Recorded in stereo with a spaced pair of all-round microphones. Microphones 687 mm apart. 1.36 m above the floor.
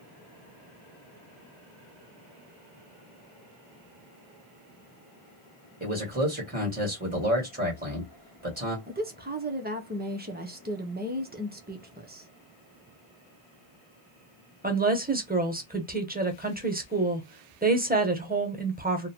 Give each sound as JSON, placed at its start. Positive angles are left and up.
{"t": 5.8, "sound": "a man speaking", "side_deg": -15, "distance_m": 1.3}
{"t": 8.9, "sound": "a woman speaking", "side_deg": -15, "distance_m": 0.6}
{"t": 14.6, "sound": "a woman speaking", "side_deg": -15, "distance_m": 0.7}